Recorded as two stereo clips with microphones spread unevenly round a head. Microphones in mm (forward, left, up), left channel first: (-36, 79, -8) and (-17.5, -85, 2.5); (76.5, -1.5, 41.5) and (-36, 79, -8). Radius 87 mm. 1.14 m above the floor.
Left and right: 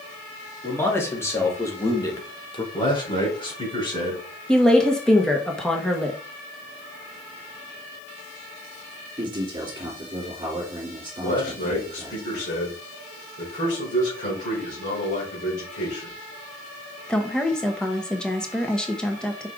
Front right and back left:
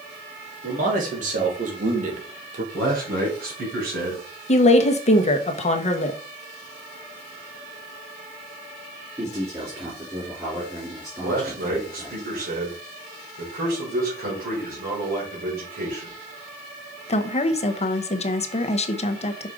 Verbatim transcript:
Romanus himself was wounded. Last night, the speaker said, he laid his finger upon her lip. These details count little, however, in the astonishment. Last night, the speaker said, the curse of this country is not a lack of education. Don't hurry so, Paula, said Jasper, as she jumped up to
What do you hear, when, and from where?
0.6 s a man speaking: 170° left, 3 m; by 2.6 s 155° left, 1.3 m
2.7 s a man speaking: 160° left, 4 m
4.5 s a woman speaking: 10° left, 1.2 m
9.2 s a man speaking: 150° right, 3 m
11.2 s a man speaking: 140° left, 3.5 m
17.1 s a woman speaking: 10° left, 0.9 m